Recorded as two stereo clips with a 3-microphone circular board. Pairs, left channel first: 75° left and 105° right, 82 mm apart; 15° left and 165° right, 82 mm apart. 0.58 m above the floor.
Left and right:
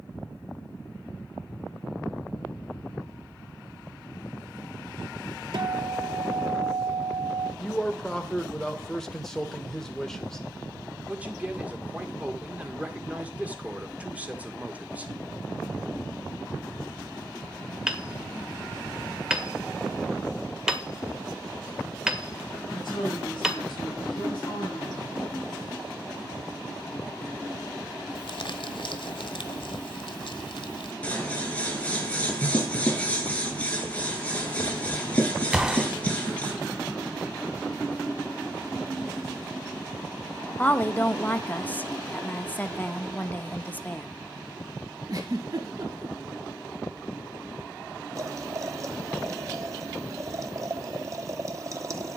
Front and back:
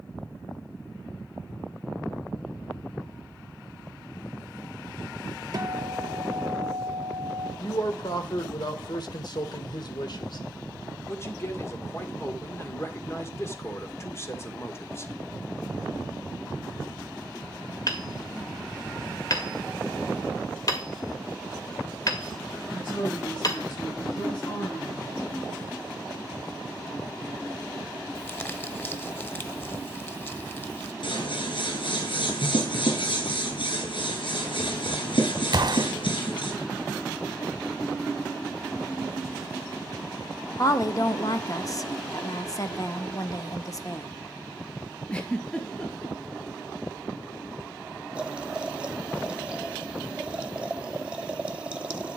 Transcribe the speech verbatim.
You are proffered without first consulting his wishes. What you get is a quite open and recognized discord of two sets of motives. Ollie don't like us, that man said down one day in despair.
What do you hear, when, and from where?
5.5 s a guitar: 125° right, 2.0 m
7.6 s a man speaking: 10° right, 1.4 m
11.1 s a man speaking: 35° right, 1.7 m
17.9 s hammering: 25° right, 1.5 m
22.7 s a woman speaking: 45° left, 5 m
28.1 s crumpling: 80° left, 1.1 m
31.0 s scissors: straight ahead, 3 m
35.5 s a gunshot: straight behind, 0.7 m
40.6 s a woman speaking: 15° left, 0.9 m
45.1 s a giggle: 65° right, 1.8 m
48.1 s boiling: 95° right, 1.0 m